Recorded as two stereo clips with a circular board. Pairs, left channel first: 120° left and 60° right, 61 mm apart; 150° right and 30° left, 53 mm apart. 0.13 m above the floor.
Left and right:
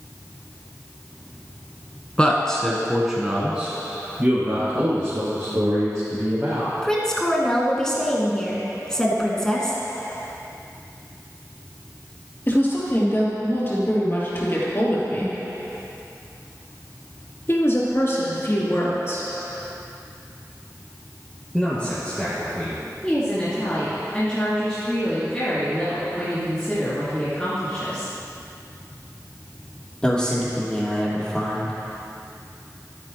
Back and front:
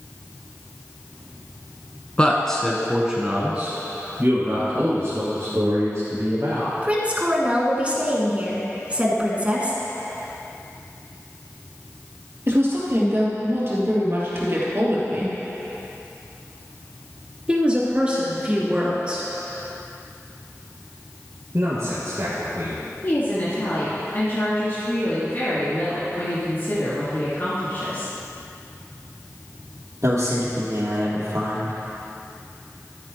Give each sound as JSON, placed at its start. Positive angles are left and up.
{"t": 2.2, "sound": "a man speaking", "azimuth_deg": 170, "distance_m": 1.4}
{"t": 6.8, "sound": "a woman speaking", "azimuth_deg": 55, "distance_m": 1.6}
{"t": 12.5, "sound": "a woman speaking", "azimuth_deg": 70, "distance_m": 3.0}
{"t": 17.5, "sound": "a woman speaking", "azimuth_deg": 95, "distance_m": 2.5}
{"t": 21.5, "sound": "a man speaking", "azimuth_deg": 45, "distance_m": 2.0}
{"t": 23.0, "sound": "a woman speaking", "azimuth_deg": -170, "distance_m": 2.5}
{"t": 30.0, "sound": "a man speaking", "azimuth_deg": 45, "distance_m": 3.0}